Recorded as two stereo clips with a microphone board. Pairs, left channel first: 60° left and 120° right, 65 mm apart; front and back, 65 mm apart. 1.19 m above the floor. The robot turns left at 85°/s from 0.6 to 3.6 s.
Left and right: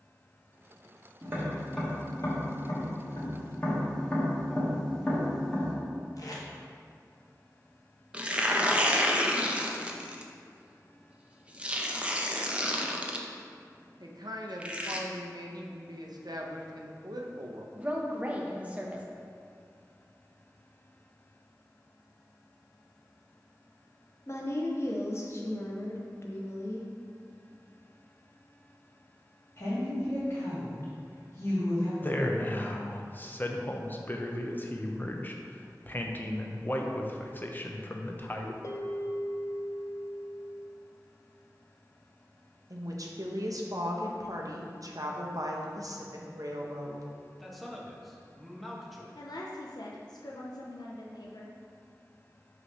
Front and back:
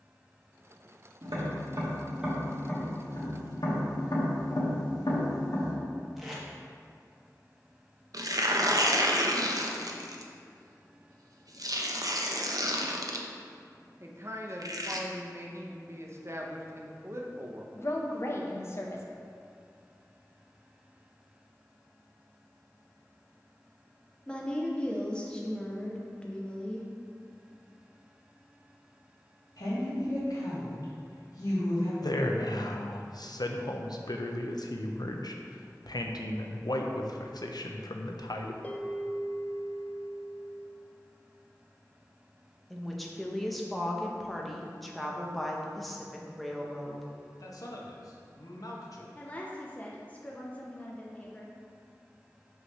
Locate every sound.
1.2 s tapping: 170° right, 1.5 m; by 5.8 s 15° right, 1.5 m
6.2 s tape being pulled: 95° left, 1.0 m
8.1 s tearing paper: 170° left, 0.5 m
14.0 s a man speaking: 130° right, 0.7 m
17.8 s a woman speaking: 50° right, 0.8 m
24.3 s a woman speaking: 70° left, 0.7 m
29.6 s a woman speaking: 10° left, 2 m
32.0 s a man speaking: straight ahead, 0.6 m
38.6 s a bell: 55° left, 0.5 m
42.7 s a woman speaking: 90° right, 0.8 m
47.3 s a man speaking: 30° right, 1.0 m
49.1 s a woman speaking: 65° left, 0.6 m